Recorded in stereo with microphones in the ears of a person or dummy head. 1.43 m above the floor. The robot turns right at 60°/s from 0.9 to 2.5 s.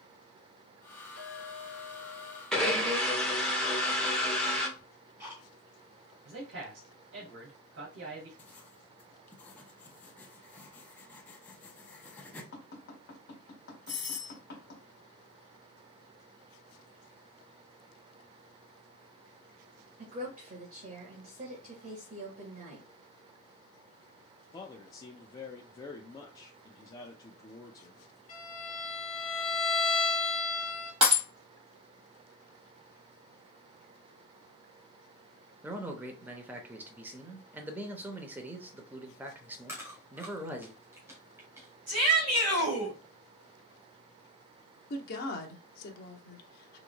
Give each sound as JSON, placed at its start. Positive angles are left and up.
{"t": 1.2, "sound": "a clink", "azimuth_deg": 105, "distance_m": 2.0}
{"t": 2.5, "sound": "a blender", "side_deg": 5, "distance_m": 1.0}
{"t": 4.8, "sound": "ticking", "side_deg": -10, "distance_m": 2.0}
{"t": 6.2, "sound": "a man speaking", "side_deg": -80, "distance_m": 1.4}
{"t": 8.4, "sound": "writing", "side_deg": 10, "distance_m": 0.6}
{"t": 12.5, "sound": "tapping", "side_deg": 60, "distance_m": 1.3}
{"t": 13.9, "sound": "a doorbell", "side_deg": -50, "distance_m": 2.5}
{"t": 20.0, "sound": "a woman speaking", "side_deg": -45, "distance_m": 1.4}
{"t": 24.5, "sound": "a man speaking", "side_deg": 25, "distance_m": 0.5}
{"t": 28.3, "sound": "a violin", "side_deg": 30, "distance_m": 1.8}
{"t": 31.0, "sound": "breaking glass", "side_deg": -40, "distance_m": 1.4}
{"t": 35.6, "sound": "a man speaking", "side_deg": -5, "distance_m": 0.8}
{"t": 39.7, "sound": "chewing", "side_deg": -10, "distance_m": 0.9}
{"t": 41.9, "sound": "a shout", "side_deg": -55, "distance_m": 2.0}
{"t": 44.9, "sound": "a woman speaking", "side_deg": 60, "distance_m": 1.1}